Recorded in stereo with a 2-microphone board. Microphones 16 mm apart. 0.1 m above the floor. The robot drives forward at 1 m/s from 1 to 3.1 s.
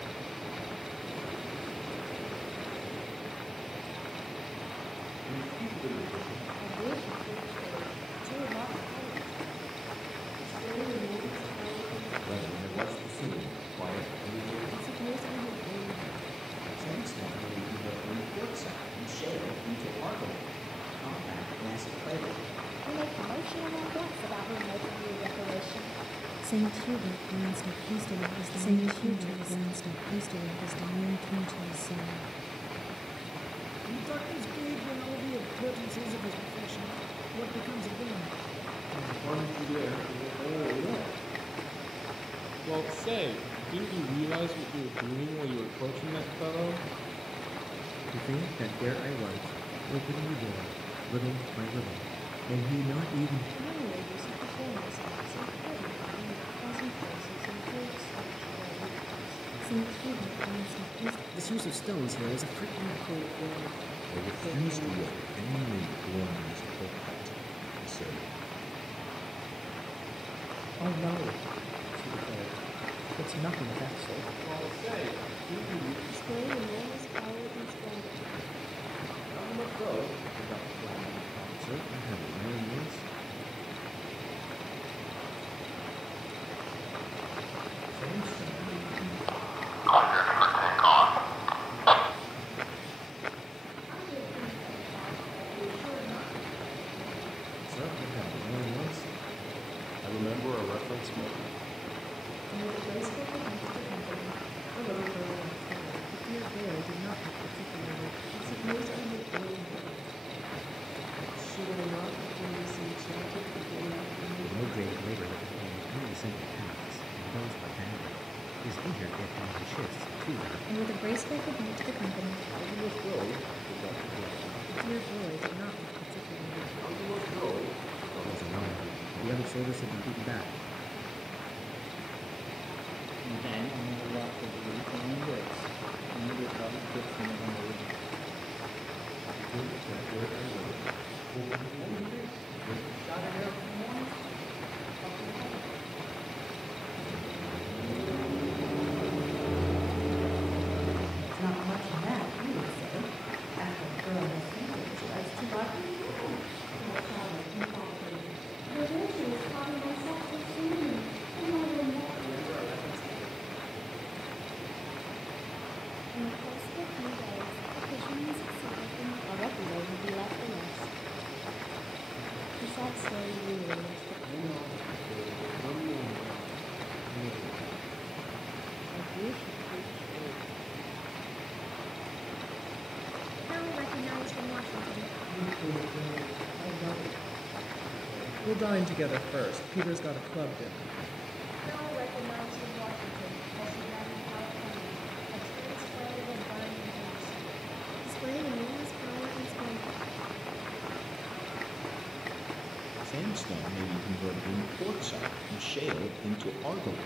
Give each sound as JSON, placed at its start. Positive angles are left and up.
{"t": 5.2, "sound": "a man speaking", "side_deg": 45, "distance_m": 9.0}
{"t": 6.6, "sound": "a woman speaking", "side_deg": 35, "distance_m": 4.5}
{"t": 8.2, "sound": "a woman speaking", "side_deg": -60, "distance_m": 3.5}
{"t": 10.4, "sound": "a woman speaking", "side_deg": 45, "distance_m": 8.5}
{"t": 12.2, "sound": "a man speaking", "side_deg": -10, "distance_m": 7.0}
{"t": 14.7, "sound": "a woman speaking", "side_deg": -35, "distance_m": 2.0}
{"t": 16.8, "sound": "a man speaking", "side_deg": -5, "distance_m": 7.5}
{"t": 22.9, "sound": "a woman speaking", "side_deg": -70, "distance_m": 3.5}
{"t": 26.4, "sound": "a woman speaking", "side_deg": -25, "distance_m": 1.2}
{"t": 28.6, "sound": "a woman speaking", "side_deg": 35, "distance_m": 1.3}
{"t": 33.9, "sound": "a man speaking", "side_deg": 20, "distance_m": 1.6}
{"t": 39.0, "sound": "a man speaking", "side_deg": 65, "distance_m": 4.5}
{"t": 42.7, "sound": "a man speaking", "side_deg": -40, "distance_m": 2.5}
{"t": 48.1, "sound": "a man speaking", "side_deg": 15, "distance_m": 1.6}
{"t": 53.6, "sound": "a woman speaking", "side_deg": -45, "distance_m": 2.5}
{"t": 59.6, "sound": "a woman speaking", "side_deg": -35, "distance_m": 1.8}
{"t": 61.3, "sound": "a man speaking", "side_deg": 20, "distance_m": 1.7}
{"t": 62.8, "sound": "a woman speaking", "side_deg": 15, "distance_m": 2.5}
{"t": 64.1, "sound": "a man speaking", "side_deg": 40, "distance_m": 2.0}
{"t": 70.8, "sound": "a man speaking", "side_deg": -60, "distance_m": 3.0}
{"t": 74.4, "sound": "a man speaking", "side_deg": -15, "distance_m": 5.5}
{"t": 76.1, "sound": "a woman speaking", "side_deg": 35, "distance_m": 2.5}
{"t": 79.3, "sound": "a man speaking", "side_deg": 20, "distance_m": 4.0}
{"t": 81.6, "sound": "a man speaking", "side_deg": -30, "distance_m": 1.7}
{"t": 87.9, "sound": "a man speaking", "side_deg": -80, "distance_m": 7.0}
{"t": 89.3, "sound": "a man speaking", "side_deg": 65, "distance_m": 3.5}
{"t": 93.9, "sound": "a woman speaking", "side_deg": -25, "distance_m": 9.0}
{"t": 97.7, "sound": "a man speaking", "side_deg": -5, "distance_m": 4.5}
{"t": 100.0, "sound": "a man speaking", "side_deg": 5, "distance_m": 3.5}
{"t": 102.5, "sound": "a woman speaking", "side_deg": 10, "distance_m": 7.0}
{"t": 106.1, "sound": "a woman speaking", "side_deg": -5, "distance_m": 1.5}
{"t": 108.3, "sound": "a woman speaking", "side_deg": 40, "distance_m": 5.0}
{"t": 114.4, "sound": "a man speaking", "side_deg": -25, "distance_m": 1.2}
{"t": 120.7, "sound": "a woman speaking", "side_deg": -30, "distance_m": 2.0}
{"t": 122.5, "sound": "a man speaking", "side_deg": 55, "distance_m": 2.5}
{"t": 124.7, "sound": "a woman speaking", "side_deg": -5, "distance_m": 1.9}
{"t": 126.7, "sound": "a man speaking", "side_deg": -55, "distance_m": 9.5}
{"t": 128.2, "sound": "a man speaking", "side_deg": -20, "distance_m": 1.4}
{"t": 133.2, "sound": "a man speaking", "side_deg": -55, "distance_m": 2.0}
{"t": 139.4, "sound": "a man speaking", "side_deg": 70, "distance_m": 4.5}
{"t": 141.8, "sound": "a man speaking", "side_deg": -70, "distance_m": 9.5}
{"t": 143.6, "sound": "a woman speaking", "side_deg": -50, "distance_m": 9.0}
{"t": 147.0, "sound": "a microwave", "side_deg": 70, "distance_m": 7.0}
{"t": 151.1, "sound": "a woman speaking", "side_deg": -20, "distance_m": 8.5}
{"t": 155.8, "sound": "a woman speaking", "side_deg": 60, "distance_m": 7.5}
{"t": 162.1, "sound": "a man speaking", "side_deg": 0, "distance_m": 9.5}
{"t": 166.1, "sound": "a woman speaking", "side_deg": 0, "distance_m": 4.0}
{"t": 169.2, "sound": "a woman speaking", "side_deg": 65, "distance_m": 3.0}
{"t": 174.2, "sound": "a woman speaking", "side_deg": 20, "distance_m": 4.5}
{"t": 178.9, "sound": "a woman speaking", "side_deg": -55, "distance_m": 1.8}
{"t": 183.5, "sound": "a woman speaking", "side_deg": -20, "distance_m": 1.2}
{"t": 185.3, "sound": "a woman speaking", "side_deg": 75, "distance_m": 8.0}
{"t": 186.6, "sound": "a man speaking", "side_deg": -70, "distance_m": 5.5}
{"t": 188.4, "sound": "a woman speaking", "side_deg": -40, "distance_m": 2.0}
{"t": 191.7, "sound": "a woman speaking", "side_deg": -75, "distance_m": 6.5}
{"t": 198.0, "sound": "a woman speaking", "side_deg": 20, "distance_m": 1.8}
{"t": 203.1, "sound": "a man speaking", "side_deg": -25, "distance_m": 2.5}